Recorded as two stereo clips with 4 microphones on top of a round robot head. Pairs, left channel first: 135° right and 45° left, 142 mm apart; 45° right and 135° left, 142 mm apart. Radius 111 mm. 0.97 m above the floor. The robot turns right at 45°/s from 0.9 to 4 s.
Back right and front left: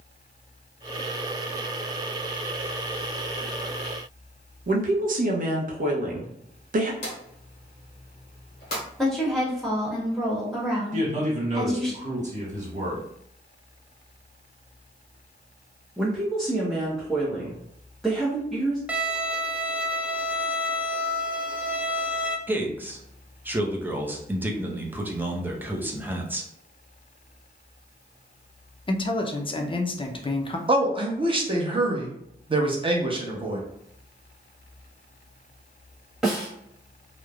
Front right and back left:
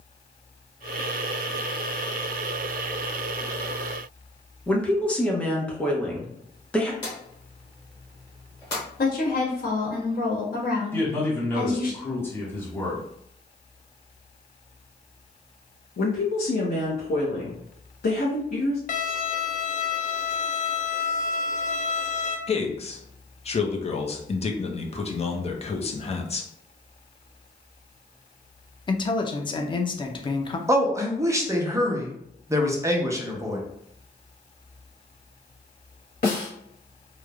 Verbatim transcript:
When people see a man toiling, they have... Let your head fall and roll around. He had not even noticed the cruelty of his word. When people see a man toiling, they have ears... Higgs, shrilled the girls, indignantly putting on their coats and hats. Intelligence and instinct being com- Oh, I wish they'd hurry. There was anguish in her voice.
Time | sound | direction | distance
4.7 | a woman speaking | 35° left | 0.7 m
7.0 | a drawer | 105° right | 0.8 m
9.0 | a woman speaking | 45° right | 1.4 m
10.9 | a man speaking | 25° left | 1.3 m
16.0 | a woman speaking | 45° right | 0.7 m
18.9 | a violin | 35° right | 0.5 m
22.5 | a man speaking | 25° right | 0.6 m
28.9 | a man speaking | 90° right | 0.6 m
30.7 | a man speaking | 75° left | 0.8 m
36.2 | a snare drum | 40° right | 0.9 m